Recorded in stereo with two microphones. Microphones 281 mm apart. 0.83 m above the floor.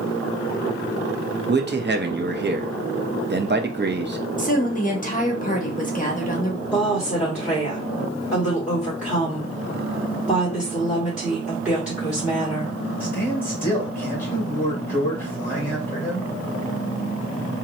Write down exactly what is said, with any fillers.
Would to heaven you were here. Then by degrees... Soon the entire party was gathered on the... Bah, said Andrea, a little overcome by the solemnity of Bertico's manner. Stand still, can't you? Roared George, flying after him.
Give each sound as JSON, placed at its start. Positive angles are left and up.
{"t": 1.5, "sound": "a man speaking", "side_deg": -40, "distance_m": 0.7}
{"t": 4.4, "sound": "a woman speaking", "side_deg": 30, "distance_m": 1.2}
{"t": 6.7, "sound": "a woman speaking", "side_deg": -5, "distance_m": 2.5}
{"t": 13.0, "sound": "a man speaking", "side_deg": 10, "distance_m": 2.0}